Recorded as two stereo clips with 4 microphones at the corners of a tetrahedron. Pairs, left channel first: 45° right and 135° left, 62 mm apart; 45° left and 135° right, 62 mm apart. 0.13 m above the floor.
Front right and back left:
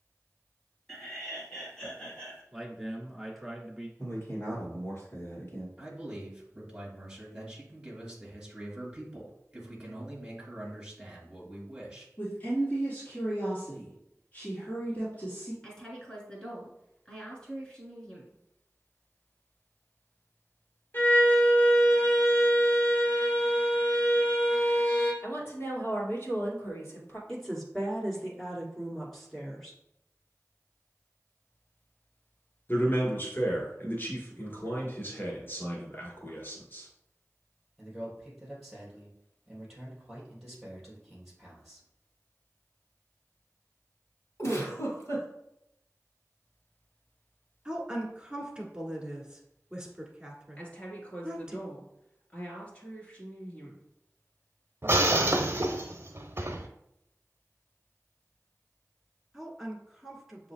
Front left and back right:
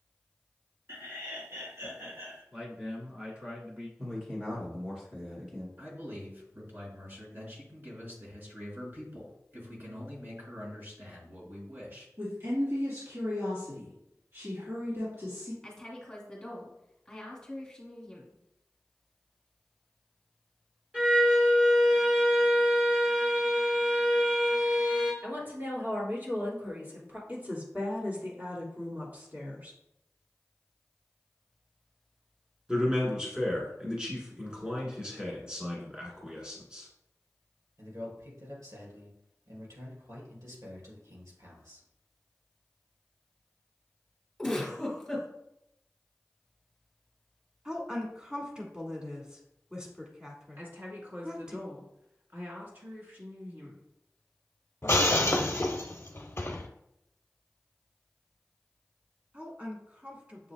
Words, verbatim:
Like them, I tried to be. Well, he came out of the Morse code again. I believe, replied Mercer, that she can give us the history of her people, if we can only make her understand what we wish. With envious curiosity, she hurried up to see. As Tabby closed the door, I asked her if she knew him. I want to know how our mutual inquiries have pro- It's as bad as the attic room upstairs. Their demand was fair, and the chief inclined his head in sign of acquiescence. And the girl picked it up sadly and returned quite in despair to the king's palace. How uncomfortable it is, whispered Catherine. As Tabby closed what the door, I asked her if she knew him. How uncomfortable.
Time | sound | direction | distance
0.9 | laughter | 125° right | 1.7 m
2.5 | a man speaking | 140° right | 1.3 m
4.0 | a man speaking | 65° right | 2.0 m
5.8 | a man speaking | 155° right | 2 m
12.2 | a woman speaking | 100° right | 2.5 m
15.6 | a woman speaking | 10° right | 1.4 m
20.9 | a violin | 70° right | 2 m
25.2 | a woman speaking | 80° right | 2 m
27.3 | a woman speaking | 125° right | 1.7 m
32.7 | a man speaking | 70° right | 1.4 m
37.8 | a man speaking | 140° right | 2.5 m
44.4 | a giggle | 40° right | 1.8 m
47.6 | a woman speaking | straight behind | 1.1 m
50.6 | a woman speaking | 100° right | 1.7 m
54.8 | breaking glass | 90° left | 0.6 m
59.3 | a woman speaking | 140° right | 1.4 m